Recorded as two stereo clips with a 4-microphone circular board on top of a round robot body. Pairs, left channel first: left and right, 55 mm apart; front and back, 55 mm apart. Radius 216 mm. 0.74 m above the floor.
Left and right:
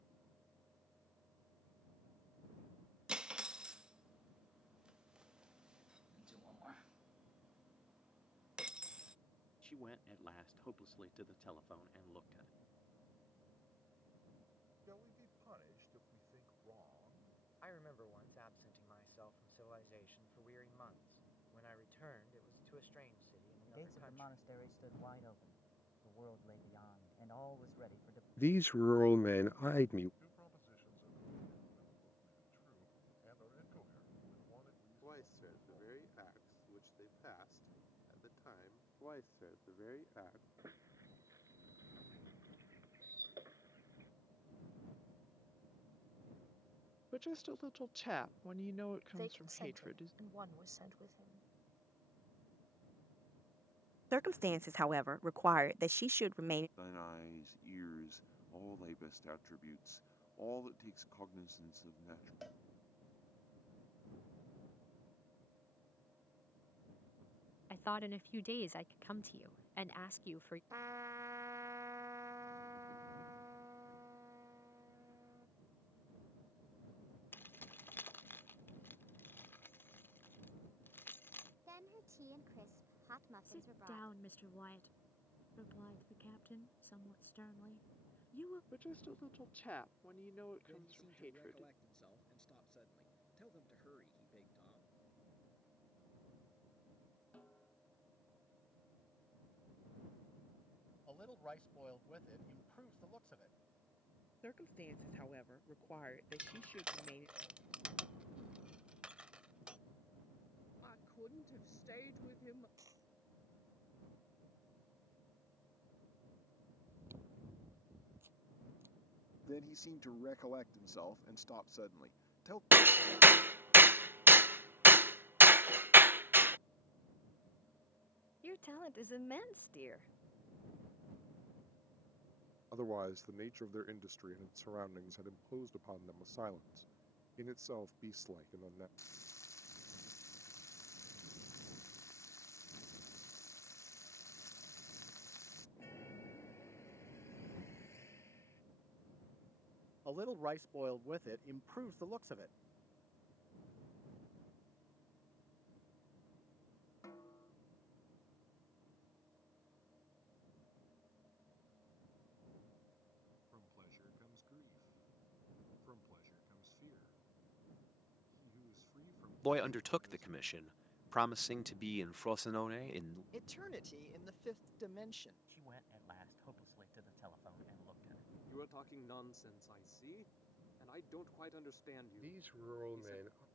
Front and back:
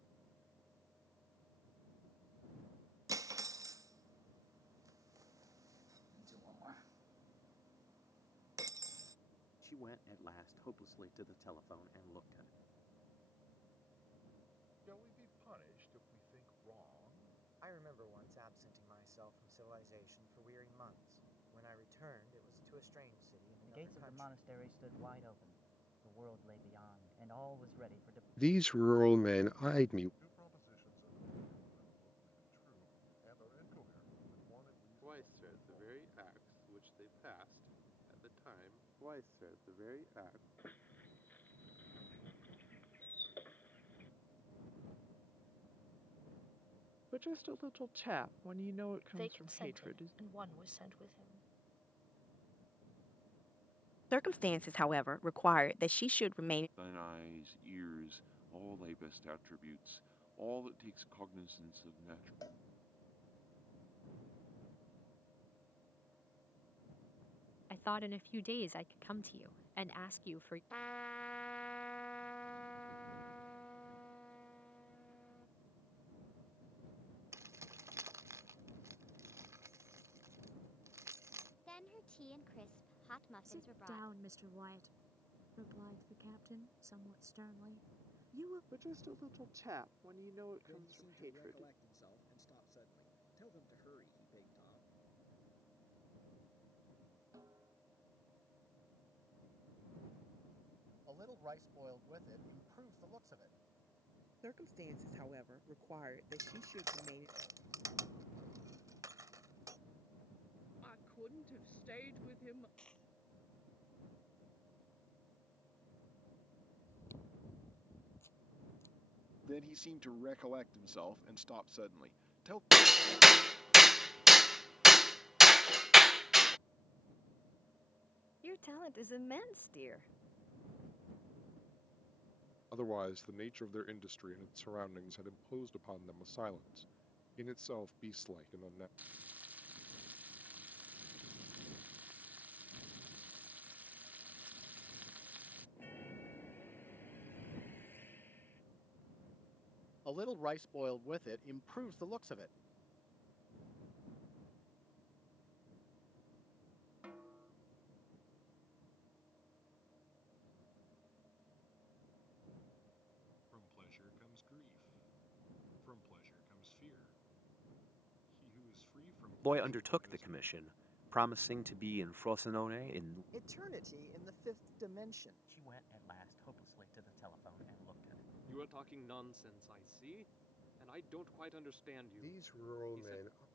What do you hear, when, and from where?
3.1 s cutlery clinking: 165° right
9.6 s a man speaking: 20° left
14.9 s a man speaking: 120° right
17.6 s a man speaking: 150° left
23.7 s a man speaking: 110° left
28.4 s a man speaking: 70° left
30.2 s a man speaking: 40° left
35.0 s a man speaking: 120° left
39.0 s a man speaking: 135° left
40.6 s a squeak: 60° right
47.1 s a woman speaking: 170° left
49.1 s a woman speaking: 110° right
54.1 s a woman speaking: 60° right
56.8 s a man speaking: 120° left
62.4 s a cowbell: straight ahead
67.7 s a woman speaking: 45° left
70.7 s a trumpet: 70° right
77.3 s keys jangling: 145° left
81.7 s a woman speaking: 70° right
83.5 s a woman speaking: 150° left
88.7 s a woman speaking: 155° left
90.7 s a man speaking: 15° left
97.3 s a snare drum: 160° left
101.1 s a man speaking: 165° left
104.4 s a woman speaking: 155° left
106.3 s crushing: 160° right
110.8 s a woman speaking: 65° left
112.8 s a dropped coin: 75° right
116.9 s chewing: 45° right
119.5 s a man speaking: 105° left
122.7 s hammering: 100° right
128.4 s a woman speaking: 45° left
132.7 s a man speaking: 75° right
139.0 s frying: 120° left
145.8 s a chime: 55° left
150.1 s a man speaking: 70° right
157.0 s a snare drum: 110° left
163.5 s a man speaking: 80° right
169.4 s a man speaking: 175° right
173.3 s a woman speaking: straight behind
175.5 s a man speaking: 45° right
178.5 s a man speaking: 110° left
182.2 s a man speaking: 30° right